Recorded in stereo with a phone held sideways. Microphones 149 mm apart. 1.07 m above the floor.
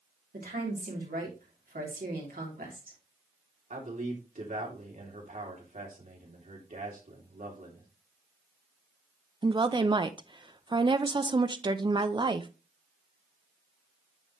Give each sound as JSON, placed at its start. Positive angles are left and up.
{"t": 0.3, "sound": "a woman speaking", "side_deg": -75, "distance_m": 3.0}
{"t": 3.7, "sound": "a man speaking", "side_deg": -65, "distance_m": 2.5}
{"t": 9.4, "sound": "a woman speaking", "side_deg": -30, "distance_m": 0.5}